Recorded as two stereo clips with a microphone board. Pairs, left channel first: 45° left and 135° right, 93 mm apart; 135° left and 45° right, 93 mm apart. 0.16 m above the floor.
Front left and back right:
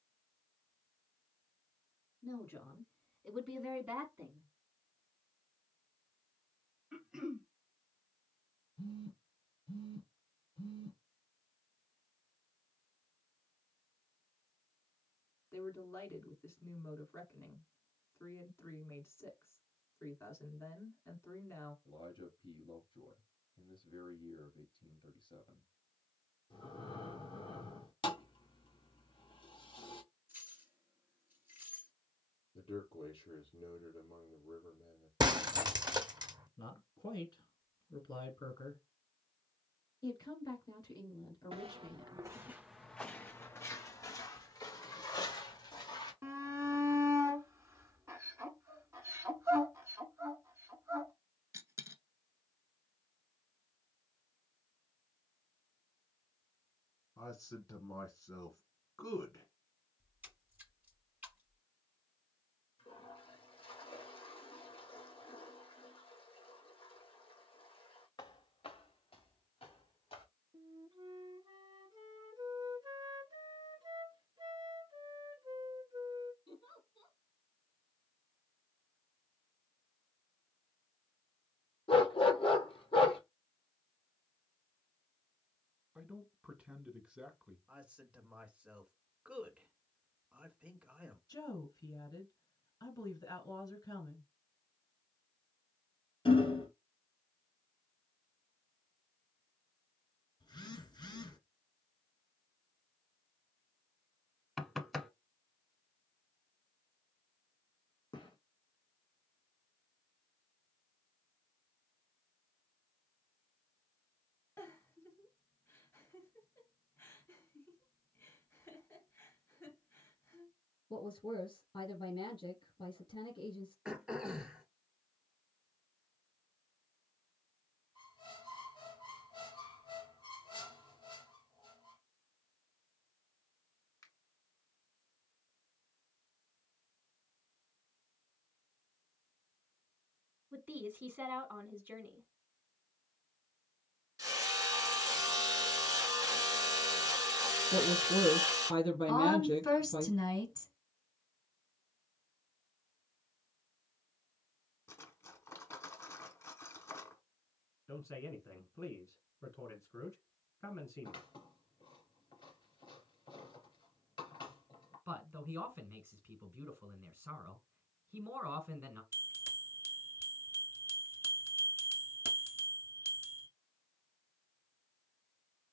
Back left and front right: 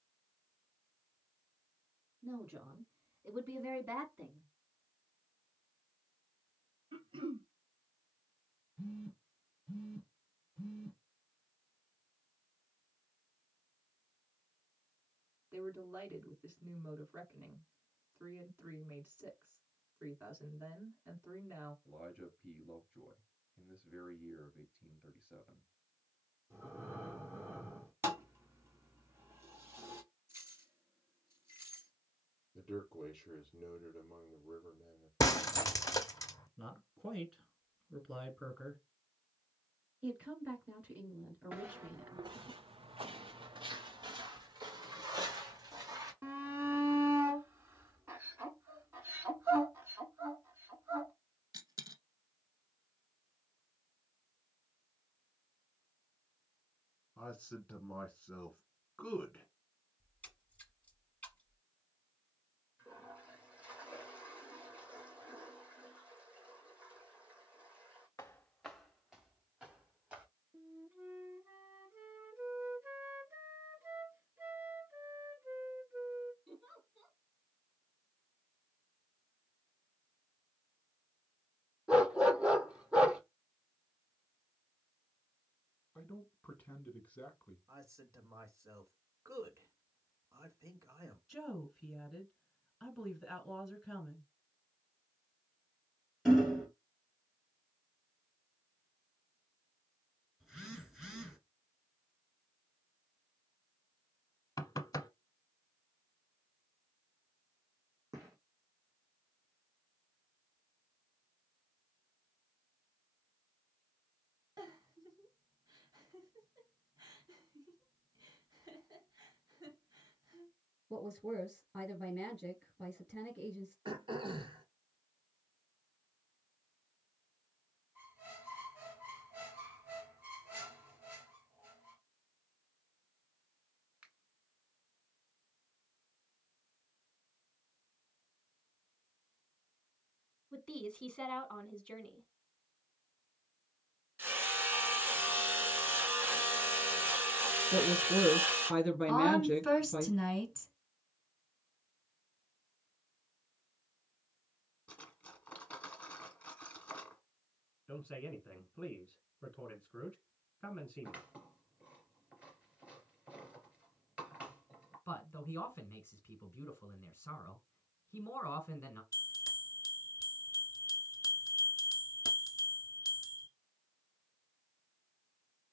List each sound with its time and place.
2.2 s a woman speaking: 5° left, 1.7 m; by 4.5 s 100° right, 1.6 m
6.9 s throat clearing: 50° right, 0.7 m
8.8 s a phone buzzing: 30° left, 3 m
15.5 s a woman speaking: 5° left, 1.9 m
21.9 s a man speaking: 35° left, 2.5 m
26.5 s breathing: 15° left, 2 m
28.0 s a thud: 20° left, 1.6 m
30.3 s keys jangling: 85° right, 1.3 m
32.5 s a man speaking: 40° left, 3.5 m
35.2 s breaking glass: 175° right, 0.8 m
36.6 s a man speaking: 45° left, 2.5 m
40.0 s a woman speaking: 25° left, 2 m
41.5 s footsteps: 120° right, 0.7 m; by 46.1 s 5° left, 2.5 m
46.2 s a shout: 95° right, 1.5 m
51.5 s a dropped coin: 80° right, 0.6 m
57.2 s a man speaking: 65° left, 1.6 m
60.0 s a splash: 175° right, 1.2 m
62.8 s a toilet flushing: 30° left, 1.9 m
68.2 s footsteps: 80° left, 0.7 m; by 70.2 s 30° left, 3 m
70.5 s a flute: 105° right, 0.9 m
76.5 s a giggle: 40° left, 2.5 m
81.9 s a dog barking: 30° left, 1.2 m
86.0 s a man speaking: 170° left, 1.0 m
87.7 s a man speaking: 65° right, 1.6 m
91.3 s a woman speaking: 45° left, 1.7 m
96.2 s hammering: 45° left, 1.7 m
100.4 s a phone buzzing: 40° left, 1.8 m
104.6 s knocking: 135° left, 0.9 m
108.1 s a gunshot: 10° left, 3 m
114.6 s a giggle: 10° right, 1.9 m
120.9 s a woman speaking: 45° left, 2.0 m
123.8 s throat clearing: 50° right, 1.0 m
128.0 s a squeak: 25° left, 1.6 m
134.0 s a finger snap: 25° left, 1.4 m
140.5 s a woman speaking: 160° right, 1.0 m
144.2 s hammering: 100° right, 0.9 m
147.7 s a woman speaking: 45° left, 2.5 m
149.1 s a woman speaking: 50° left, 1.8 m
154.9 s cutlery clinking: 75° left, 0.9 m
157.9 s a man speaking: 65° left, 1.6 m
161.1 s scissors: 30° left, 2.5 m
165.1 s a man speaking: straight behind, 1.7 m
169.1 s a bell: 170° left, 0.9 m